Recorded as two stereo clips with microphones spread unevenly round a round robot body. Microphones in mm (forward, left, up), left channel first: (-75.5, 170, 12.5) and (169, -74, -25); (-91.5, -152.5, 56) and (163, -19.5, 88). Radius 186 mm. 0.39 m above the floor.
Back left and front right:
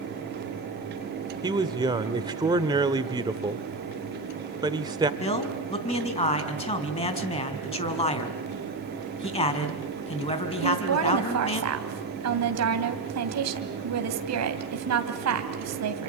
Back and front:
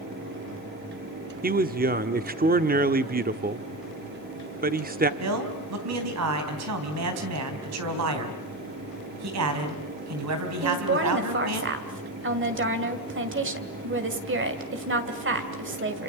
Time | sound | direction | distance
1.4 | a man speaking | 5° left | 1.1 m
5.2 | a man speaking | 60° left | 3.5 m
10.6 | a woman speaking | 15° right | 2.5 m